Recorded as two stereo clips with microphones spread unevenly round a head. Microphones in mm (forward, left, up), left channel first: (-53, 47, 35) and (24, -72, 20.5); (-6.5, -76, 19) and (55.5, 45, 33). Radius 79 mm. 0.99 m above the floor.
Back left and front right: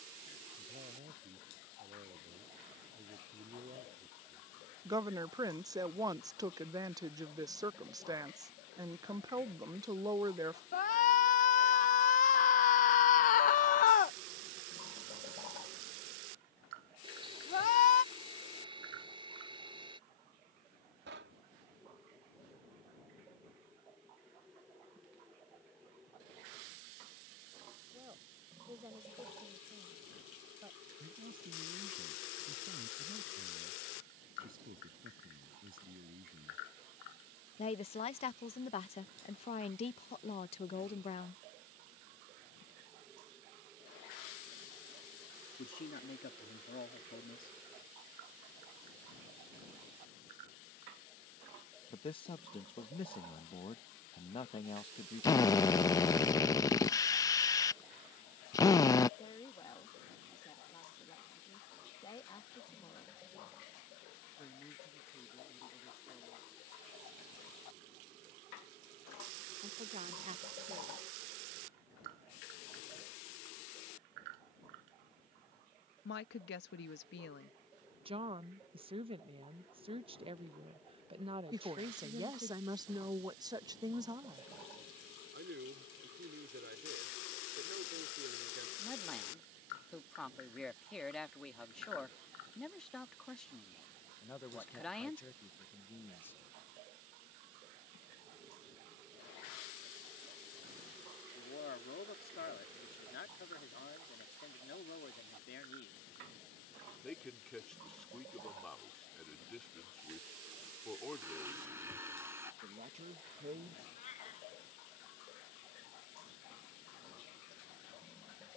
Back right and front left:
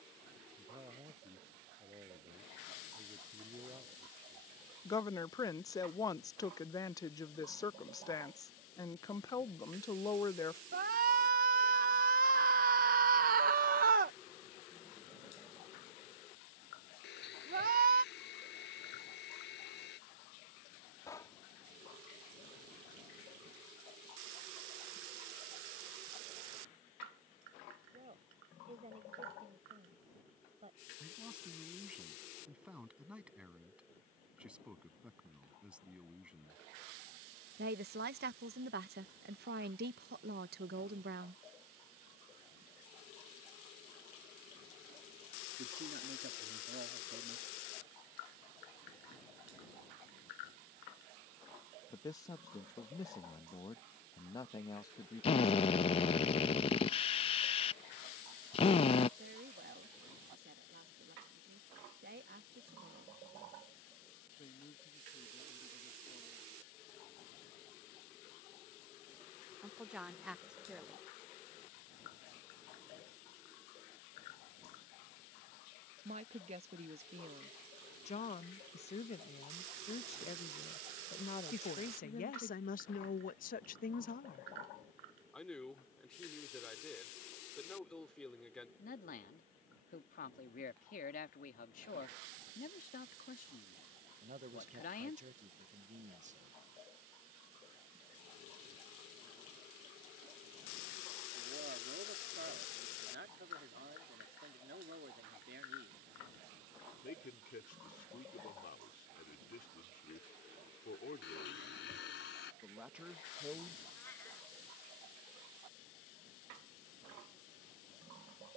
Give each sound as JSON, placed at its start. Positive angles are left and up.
{"t": 0.6, "sound": "a man speaking", "azimuth_deg": -5}
{"t": 4.8, "sound": "a woman speaking", "azimuth_deg": -90}
{"t": 10.7, "sound": "a shout", "azimuth_deg": 85}
{"t": 17.0, "sound": "a blender", "azimuth_deg": -115}
{"t": 21.1, "sound": "knocking", "azimuth_deg": -50}
{"t": 27.9, "sound": "a woman speaking", "azimuth_deg": 15}
{"t": 31.0, "sound": "a man speaking", "azimuth_deg": -20}
{"t": 37.6, "sound": "a woman speaking", "azimuth_deg": 70}
{"t": 45.6, "sound": "a man speaking", "azimuth_deg": 85}
{"t": 51.9, "sound": "a man speaking", "azimuth_deg": 180}
{"t": 55.2, "sound": "a drill", "azimuth_deg": -165}
{"t": 59.2, "sound": "a woman speaking", "azimuth_deg": 55}
{"t": 64.4, "sound": "a man speaking", "azimuth_deg": -165}
{"t": 69.6, "sound": "a woman speaking", "azimuth_deg": -25}
{"t": 76.0, "sound": "a woman speaking", "azimuth_deg": 115}
{"t": 78.0, "sound": "a woman speaking", "azimuth_deg": -95}
{"t": 81.5, "sound": "a woman speaking", "azimuth_deg": -115}
{"t": 85.3, "sound": "a man speaking", "azimuth_deg": -30}
{"t": 88.8, "sound": "a man speaking", "azimuth_deg": -150}
{"t": 94.2, "sound": "a man speaking", "azimuth_deg": 45}
{"t": 101.3, "sound": "a man speaking", "azimuth_deg": 95}
{"t": 107.0, "sound": "a man speaking", "azimuth_deg": -150}
{"t": 111.2, "sound": "a blender", "azimuth_deg": -130}
{"t": 112.6, "sound": "a man speaking", "azimuth_deg": -25}
{"t": 114.0, "sound": "a cat meowing", "azimuth_deg": 165}